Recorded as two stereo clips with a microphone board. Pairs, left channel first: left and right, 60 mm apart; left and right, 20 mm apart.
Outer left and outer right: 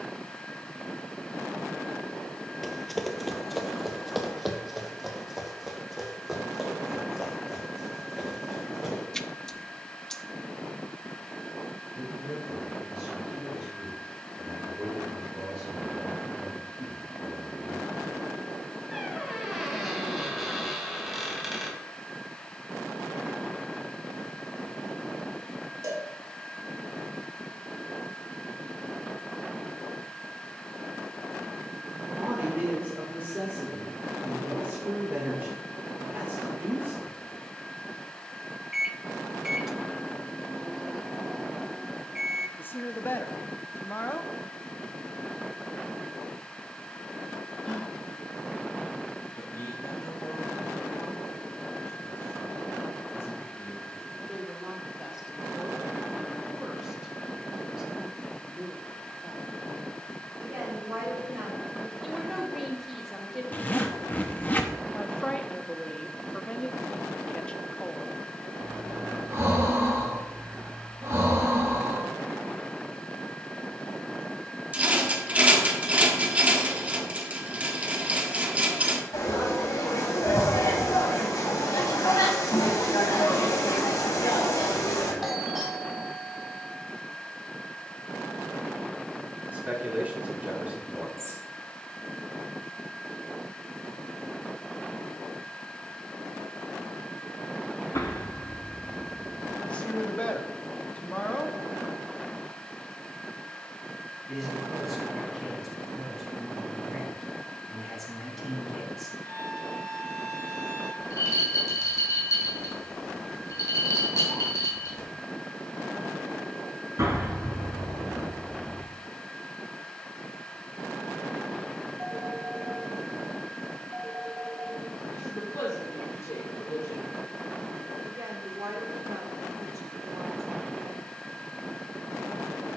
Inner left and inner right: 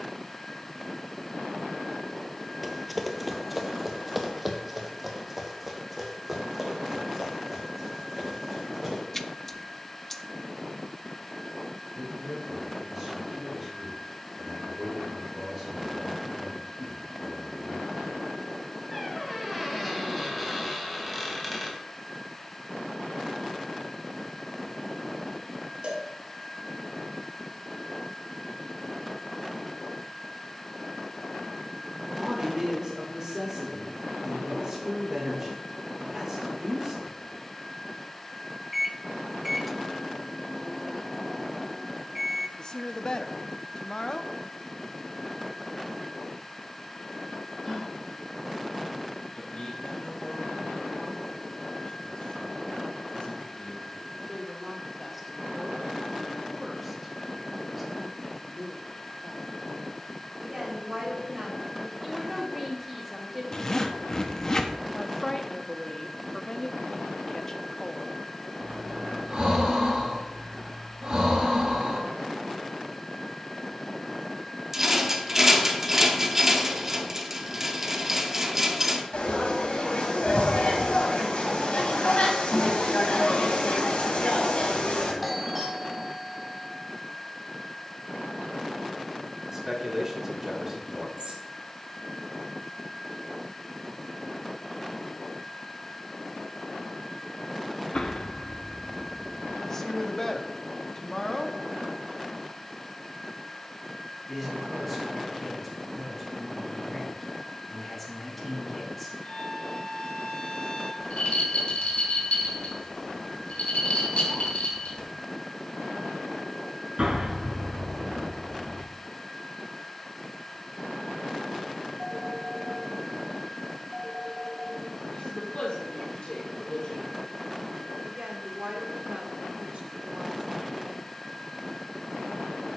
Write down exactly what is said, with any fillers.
Ele retorna que subiu este voo de próximo aeroporto para Kiev, na Ucrânia. Ideas of necessity and wellspring of energy has to do something. The sooner the better. Tomorrow? They were not fasting first. Again, why do we have There were no green teas on different My fright, I believe, prevented me from catching cold. Speculations of Jefferson Morton. The sooner the better. Tomorrow? It is because Clark Kent is preparing to move on the ground, and has nineteen kids. Again, why do we have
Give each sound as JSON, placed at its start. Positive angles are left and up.
{"t": 2.6, "sound": "running footsteps", "side_deg": 0, "distance_m": 1.0}
{"t": 9.1, "sound": "a splash", "side_deg": 10, "distance_m": 0.5}
{"t": 11.9, "sound": "a man speaking", "side_deg": -20, "distance_m": 3.0}
{"t": 18.9, "sound": "a squeak", "side_deg": -5, "distance_m": 2.5}
{"t": 25.8, "sound": "a cowbell", "side_deg": -60, "distance_m": 1.8}
{"t": 31.9, "sound": "a man speaking", "side_deg": -35, "distance_m": 2.5}
{"t": 38.7, "sound": "a microwave", "side_deg": -5, "distance_m": 0.6}
{"t": 42.6, "sound": "a woman speaking", "side_deg": 35, "distance_m": 0.7}
{"t": 47.6, "sound": "a gasp", "side_deg": 15, "distance_m": 1.7}
{"t": 49.4, "sound": "a man speaking", "side_deg": 50, "distance_m": 3.0}
{"t": 54.1, "sound": "a woman speaking", "side_deg": -10, "distance_m": 2.0}
{"t": 60.4, "sound": "a woman speaking", "side_deg": -35, "distance_m": 4.5}
{"t": 62.0, "sound": "a woman speaking", "side_deg": 0, "distance_m": 2.5}
{"t": 63.5, "sound": "a zipper", "side_deg": 30, "distance_m": 1.1}
{"t": 64.9, "sound": "a woman speaking", "side_deg": 15, "distance_m": 0.8}
{"t": 68.6, "sound": "breathing", "side_deg": -50, "distance_m": 2.5}
{"t": 74.7, "sound": "a rattle", "side_deg": -20, "distance_m": 1.1}
{"t": 79.1, "sound": "frying", "side_deg": 80, "distance_m": 3.5}
{"t": 85.2, "sound": "a doorbell", "side_deg": -5, "distance_m": 3.0}
{"t": 89.5, "sound": "a man speaking", "side_deg": -25, "distance_m": 2.0}
{"t": 91.2, "sound": "a bird", "side_deg": -55, "distance_m": 3.0}
{"t": 98.0, "sound": "an explosion", "side_deg": 60, "distance_m": 1.4}
{"t": 99.7, "sound": "a woman speaking", "side_deg": 20, "distance_m": 1.2}
{"t": 104.3, "sound": "a man speaking", "side_deg": 5, "distance_m": 4.5}
{"t": 109.2, "sound": "a violin", "side_deg": 70, "distance_m": 4.5}
{"t": 111.0, "sound": "a rattle", "side_deg": 70, "distance_m": 3.0}
{"t": 117.0, "sound": "an explosion", "side_deg": -60, "distance_m": 2.5}
{"t": 122.0, "sound": "a phone ringing", "side_deg": -30, "distance_m": 2.5}
{"t": 125.1, "sound": "a woman speaking", "side_deg": 55, "distance_m": 2.0}
{"t": 128.0, "sound": "a woman speaking", "side_deg": -70, "distance_m": 1.8}